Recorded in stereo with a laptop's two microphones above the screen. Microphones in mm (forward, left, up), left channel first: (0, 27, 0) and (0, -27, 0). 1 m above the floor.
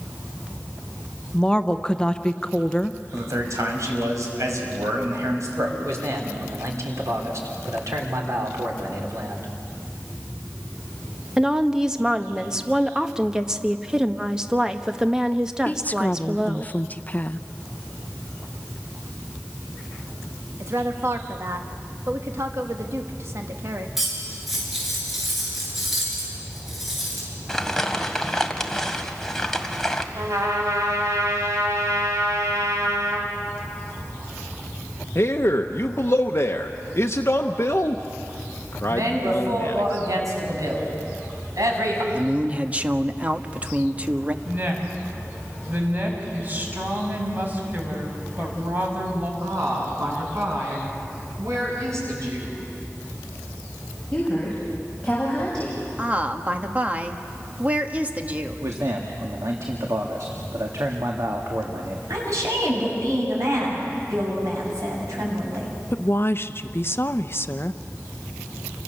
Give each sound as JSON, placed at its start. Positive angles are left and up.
{"t": 1.3, "sound": "a woman speaking", "side_deg": 15, "distance_m": 0.8}
{"t": 3.1, "sound": "a man speaking", "side_deg": -65, "distance_m": 5.5}
{"t": 5.8, "sound": "a man speaking", "side_deg": -60, "distance_m": 3.5}
{"t": 11.4, "sound": "a woman speaking", "side_deg": -10, "distance_m": 1.4}
{"t": 15.7, "sound": "a woman speaking", "side_deg": 30, "distance_m": 0.6}
{"t": 20.6, "sound": "a woman speaking", "side_deg": -55, "distance_m": 1.8}
{"t": 24.0, "sound": "cutlery clinking", "side_deg": -5, "distance_m": 9.5}
{"t": 27.5, "sound": "crumpling", "side_deg": 5, "distance_m": 2.0}
{"t": 30.1, "sound": "a trumpet", "side_deg": -80, "distance_m": 3.5}
{"t": 35.1, "sound": "a man speaking", "side_deg": 50, "distance_m": 0.9}
{"t": 38.9, "sound": "a man speaking", "side_deg": -80, "distance_m": 6.0}
{"t": 42.1, "sound": "a man speaking", "side_deg": -25, "distance_m": 1.2}
{"t": 44.5, "sound": "a woman speaking", "side_deg": -35, "distance_m": 6.0}
{"t": 49.4, "sound": "a woman speaking", "side_deg": -60, "distance_m": 8.5}
{"t": 54.1, "sound": "a woman speaking", "side_deg": 10, "distance_m": 7.5}
{"t": 56.0, "sound": "a woman speaking", "side_deg": -25, "distance_m": 1.9}
{"t": 58.6, "sound": "a man speaking", "side_deg": -70, "distance_m": 2.0}
{"t": 62.1, "sound": "a woman speaking", "side_deg": -70, "distance_m": 8.0}
{"t": 65.9, "sound": "a woman speaking", "side_deg": 45, "distance_m": 0.7}